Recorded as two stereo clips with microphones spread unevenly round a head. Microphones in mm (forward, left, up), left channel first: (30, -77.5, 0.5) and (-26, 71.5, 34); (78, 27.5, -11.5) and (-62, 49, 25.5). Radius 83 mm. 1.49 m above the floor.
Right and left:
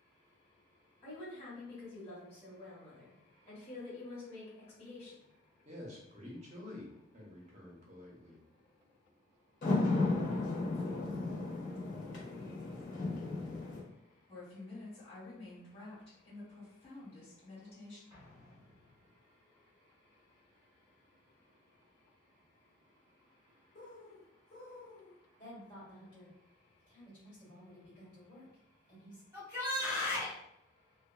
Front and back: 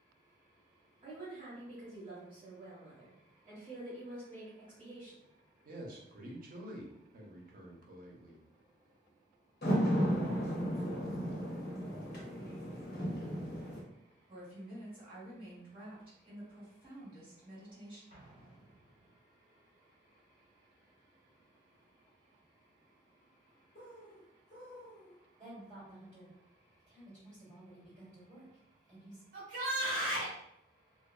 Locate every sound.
1.0 s a woman speaking: 125° right, 1.2 m
5.7 s a man speaking: 155° left, 0.8 m
9.6 s a door slam: 30° right, 0.7 m
14.3 s a woman speaking: 130° right, 1.9 m
18.1 s an explosion: 175° left, 1.1 m
23.8 s a bird: 65° right, 1.0 m
25.4 s a woman speaking: 125° right, 1.8 m
29.3 s a shout: 170° right, 1.5 m